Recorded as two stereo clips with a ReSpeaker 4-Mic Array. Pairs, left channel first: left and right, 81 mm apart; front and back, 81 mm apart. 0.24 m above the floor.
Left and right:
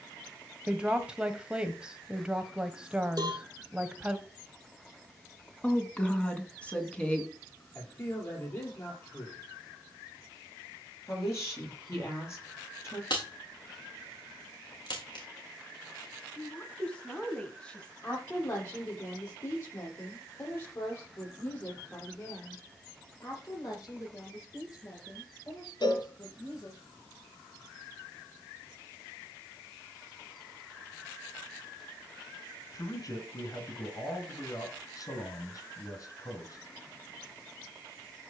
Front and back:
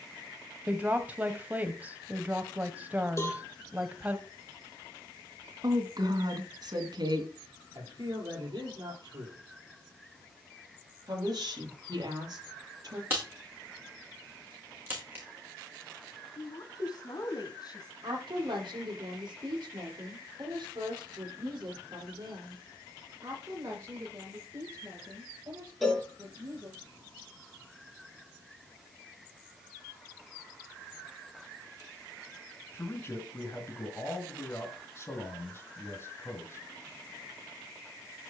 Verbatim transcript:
They dropped like flakes, they dropped like stars, like petals. Oh, God, said Kate. I feel that it is not true. How is she? He asked. Tur- Not too slowly. After luncheon began the speech making, interspersed with music by the band. After luncheon began the speech making, interspersed with music. To reach it, we had to go all the way up Salon's west coast.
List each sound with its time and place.
0.7 s a woman speaking: 150° right, 1.2 m
3.2 s a cowbell: 55° right, 4.5 m
5.6 s a woman speaking: 160° left, 2.5 m
7.8 s a man speaking: 150° left, 6 m
11.1 s a woman speaking: 145° left, 6 m
13.1 s a crack: 115° left, 4 m
16.4 s a woman speaking: 15° left, 3 m
18.0 s a woman speaking: 150° left, 7 m
23.2 s a woman speaking: 130° left, 8.5 m
25.8 s a cowbell: 90° left, 3 m
32.7 s a man speaking: 55° left, 3.5 m